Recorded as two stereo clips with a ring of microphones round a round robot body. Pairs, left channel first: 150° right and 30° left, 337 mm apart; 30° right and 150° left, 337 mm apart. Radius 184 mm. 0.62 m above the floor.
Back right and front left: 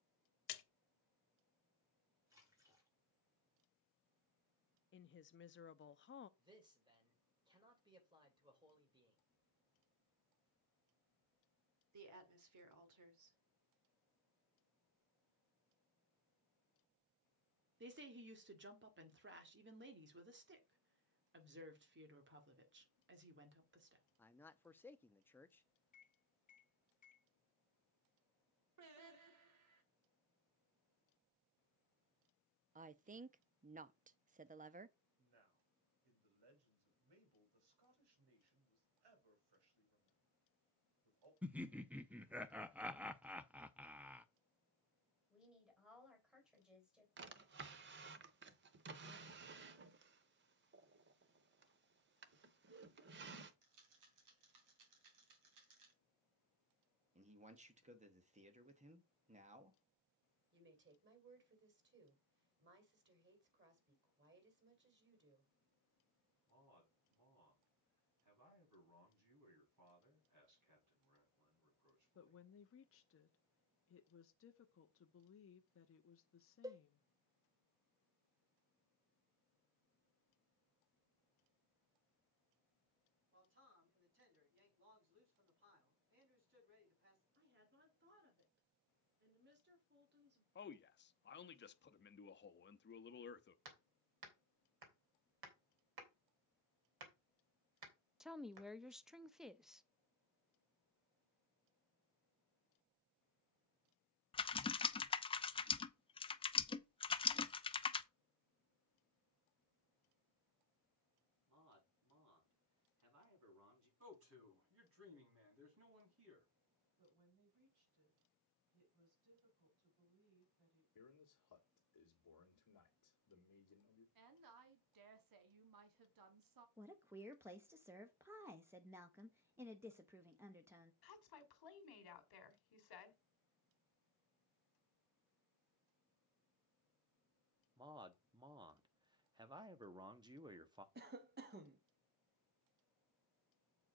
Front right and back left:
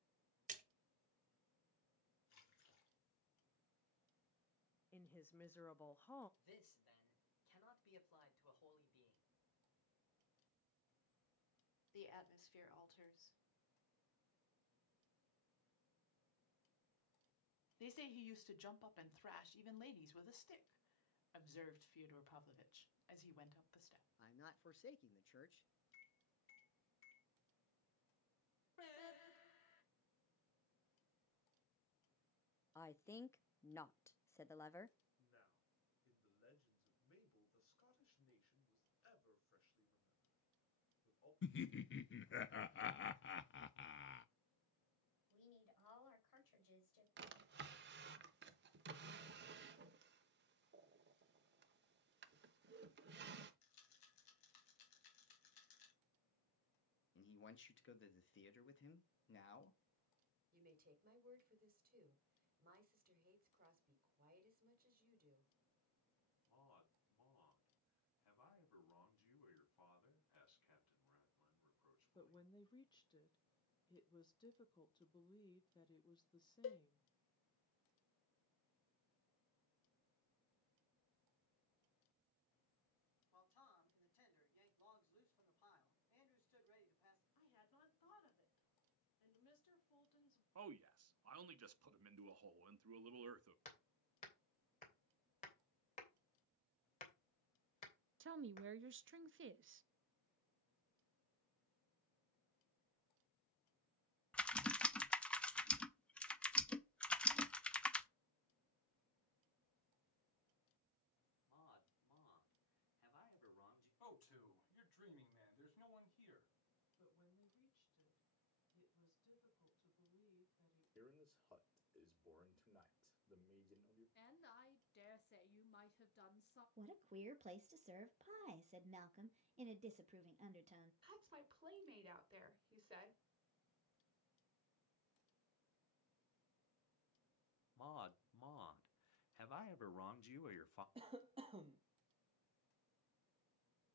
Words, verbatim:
In his miserable home. This, then, cannot be applied to a holy being. The atmosphere alters. They say he used to jump up and thrash even ladies with a stick, observed Fyodor Pavlovitch as he went up the step. I'm not forsaking the church. I think not, said the lover. Now, in the legends of Mabel, the Scottish nation was ever freshly remembered. We need all our cartridges to... And he wants you to go to the theater with him? Now? You may take my word for this, too. My sister hates Crosby quite as much as you do. Maud, Mom, have I ever wronged you or your father? Asked Captain Rathline reproachfully. But when they reached it, it was difficult to believe that it was the same. While Tom, in the tender, yanked logs loose from the pile, Andrew stood ready to pass. I had not thought of it. And Mister Fulton's... Oh, yes. I only just put him into a hole and threw a little earth over. Tell me where your strength is. Maud, Mom, have I ever wronged you? Oh, too. You're dreaming, man. There's no one here. But when they reached it, it was difficult to believe that it... Here in this hut is born tonight the maiden of you... And I dare say you might have done something... What a queer place to serve pie, said Malcolm in a disapproving undertone. That's my playmate out there, he said. Maud, Maud, have I ever wronged you or your father?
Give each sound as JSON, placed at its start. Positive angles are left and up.
{"t": 0.5, "sound": "a splash", "azimuth_deg": -145, "distance_m": 1.2}
{"t": 2.3, "sound": "a splash", "azimuth_deg": -50, "distance_m": 3.0}
{"t": 4.9, "sound": "a woman speaking", "azimuth_deg": -110, "distance_m": 0.6}
{"t": 6.4, "sound": "a man speaking", "azimuth_deg": -45, "distance_m": 3.0}
{"t": 11.9, "sound": "a woman speaking", "azimuth_deg": -5, "distance_m": 2.0}
{"t": 17.8, "sound": "a woman speaking", "azimuth_deg": -25, "distance_m": 1.8}
{"t": 24.2, "sound": "a man speaking", "azimuth_deg": -70, "distance_m": 0.7}
{"t": 25.9, "sound": "a microwave", "azimuth_deg": -85, "distance_m": 1.2}
{"t": 28.8, "sound": "singing", "azimuth_deg": -10, "distance_m": 1.5}
{"t": 32.8, "sound": "a woman speaking", "azimuth_deg": 40, "distance_m": 0.5}
{"t": 35.2, "sound": "a man speaking", "azimuth_deg": 25, "distance_m": 3.0}
{"t": 41.4, "sound": "laughter", "azimuth_deg": -55, "distance_m": 0.6}
{"t": 45.3, "sound": "a woman speaking", "azimuth_deg": -60, "distance_m": 3.5}
{"t": 47.2, "sound": "a drawer", "azimuth_deg": 90, "distance_m": 0.6}
{"t": 53.6, "sound": "a rattle", "azimuth_deg": -5, "distance_m": 2.5}
{"t": 57.1, "sound": "a man speaking", "azimuth_deg": -25, "distance_m": 1.2}
{"t": 60.5, "sound": "a woman speaking", "azimuth_deg": 85, "distance_m": 2.5}
{"t": 66.5, "sound": "a man speaking", "azimuth_deg": -5, "distance_m": 5.5}
{"t": 72.2, "sound": "a woman speaking", "azimuth_deg": -105, "distance_m": 0.9}
{"t": 76.6, "sound": "a cowbell", "azimuth_deg": -45, "distance_m": 0.5}
{"t": 83.3, "sound": "a man speaking", "azimuth_deg": -25, "distance_m": 6.0}
{"t": 87.3, "sound": "a woman speaking", "azimuth_deg": -30, "distance_m": 2.5}
{"t": 90.5, "sound": "a man speaking", "azimuth_deg": 165, "distance_m": 0.8}
{"t": 93.7, "sound": "hammering", "azimuth_deg": 40, "distance_m": 3.0}
{"t": 98.2, "sound": "a woman speaking", "azimuth_deg": 120, "distance_m": 0.6}
{"t": 104.3, "sound": "typing on a keyboard", "azimuth_deg": -110, "distance_m": 0.7}
{"t": 111.5, "sound": "a man speaking", "azimuth_deg": -10, "distance_m": 6.0}
{"t": 114.0, "sound": "a man speaking", "azimuth_deg": -20, "distance_m": 6.0}
{"t": 117.0, "sound": "a woman speaking", "azimuth_deg": -5, "distance_m": 5.5}
{"t": 121.0, "sound": "a man speaking", "azimuth_deg": -125, "distance_m": 2.0}
{"t": 124.2, "sound": "a woman speaking", "azimuth_deg": 25, "distance_m": 1.3}
{"t": 126.8, "sound": "a woman speaking", "azimuth_deg": 105, "distance_m": 0.9}
{"t": 131.0, "sound": "a woman speaking", "azimuth_deg": -135, "distance_m": 2.5}
{"t": 137.8, "sound": "a man speaking", "azimuth_deg": -45, "distance_m": 0.9}
{"t": 140.9, "sound": "a cough", "azimuth_deg": 80, "distance_m": 0.8}